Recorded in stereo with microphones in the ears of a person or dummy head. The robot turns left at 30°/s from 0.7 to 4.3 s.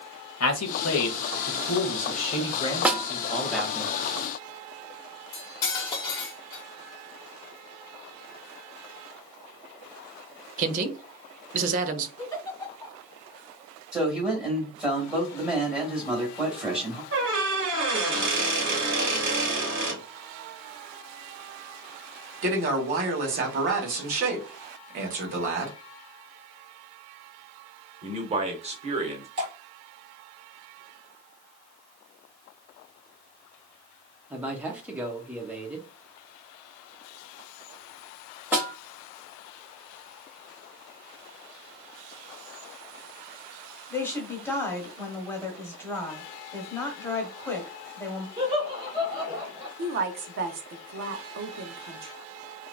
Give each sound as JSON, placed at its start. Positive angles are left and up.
{"t": 0.4, "sound": "a man speaking", "azimuth_deg": 95, "distance_m": 1.0}
{"t": 2.9, "sound": "a snare drum", "side_deg": -10, "distance_m": 0.5}
{"t": 5.3, "sound": "cutlery clinking", "side_deg": 30, "distance_m": 1.2}
{"t": 10.6, "sound": "a woman speaking", "side_deg": -40, "distance_m": 0.7}
{"t": 12.2, "sound": "a giggle", "side_deg": 20, "distance_m": 2.0}
{"t": 13.9, "sound": "a man speaking", "side_deg": 0, "distance_m": 1.6}
{"t": 17.1, "sound": "a squeak", "side_deg": -55, "distance_m": 1.4}
{"t": 22.4, "sound": "a man speaking", "side_deg": -50, "distance_m": 0.8}
{"t": 28.0, "sound": "a man speaking", "side_deg": -40, "distance_m": 0.9}
{"t": 29.4, "sound": "dripping", "side_deg": -40, "distance_m": 1.8}
{"t": 34.3, "sound": "a man speaking", "side_deg": -5, "distance_m": 0.6}
{"t": 38.5, "sound": "a snare drum", "side_deg": -5, "distance_m": 1.3}
{"t": 43.9, "sound": "a woman speaking", "side_deg": 10, "distance_m": 0.9}
{"t": 48.4, "sound": "laughter", "side_deg": -20, "distance_m": 1.2}
{"t": 49.8, "sound": "a woman speaking", "side_deg": -55, "distance_m": 0.6}